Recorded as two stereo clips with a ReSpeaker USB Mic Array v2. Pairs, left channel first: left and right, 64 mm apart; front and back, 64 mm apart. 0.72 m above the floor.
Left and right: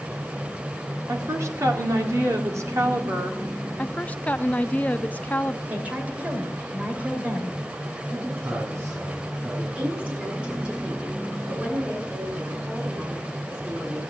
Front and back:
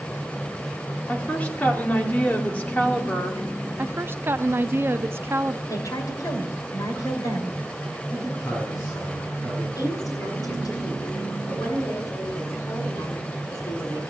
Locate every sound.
1.1 s a woman speaking: 60° right, 2 m
3.8 s a woman speaking: 145° left, 0.6 m
5.7 s a woman speaking: 25° right, 3 m
8.1 s a man speaking: 45° right, 6 m
9.8 s a woman speaking: 20° right, 6.5 m